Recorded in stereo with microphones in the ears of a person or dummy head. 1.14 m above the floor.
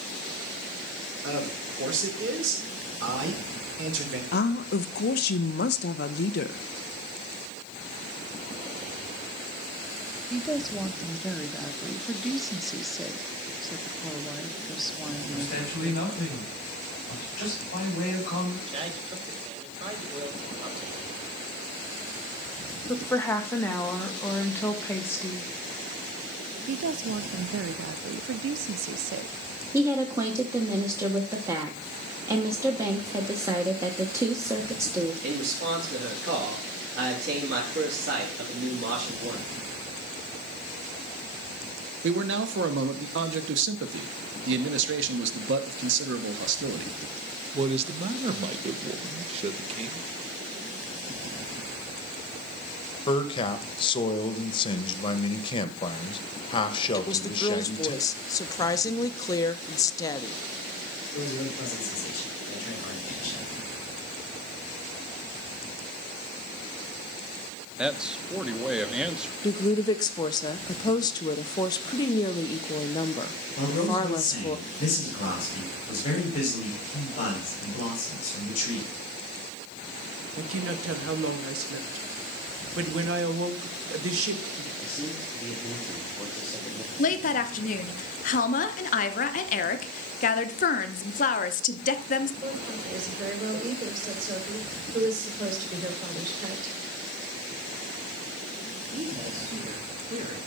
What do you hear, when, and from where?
1.2 s a man speaking: 70° right (ahead or behind), 3.5 m
4.3 s a woman speaking: 50° left (ahead or behind), 0.6 m
10.3 s a woman speaking: 5° left (ahead or behind), 0.9 m
15.3 s a man speaking: 45° left (ahead or behind), 5.5 m
18.7 s a man speaking: 30° right (ahead or behind), 2 m
22.9 s a woman speaking: 5° left (ahead or behind), 1.4 m
26.7 s a woman speaking: 75° right (ahead or behind), 0.6 m
29.7 s a woman speaking: 10° right (ahead or behind), 1.0 m
35.2 s a man speaking: 60° right (ahead or behind), 3 m
42.0 s a man speaking: 70° right (ahead or behind), 1.2 m
47.5 s a man speaking: 30° right (ahead or behind), 0.9 m
53.1 s a man speaking: 35° left (ahead or behind), 1.0 m
56.9 s a woman speaking: 25° left (ahead or behind), 0.6 m
61.1 s a man speaking: 45° left (ahead or behind), 3 m
67.8 s a man speaking: centre (ahead or behind), 0.7 m
69.4 s a woman speaking: 25° left (ahead or behind), 0.6 m
73.6 s a man speaking: 40° left (ahead or behind), 5 m
80.4 s a woman speaking: 70° right (ahead or behind), 1.6 m
84.8 s a man speaking: centre (ahead or behind), 1.8 m
87.0 s a woman speaking: 45° left (ahead or behind), 0.8 m
92.4 s a woman speaking: 45° right (ahead or behind), 4 m
98.9 s a man speaking: 45° right (ahead or behind), 1.9 m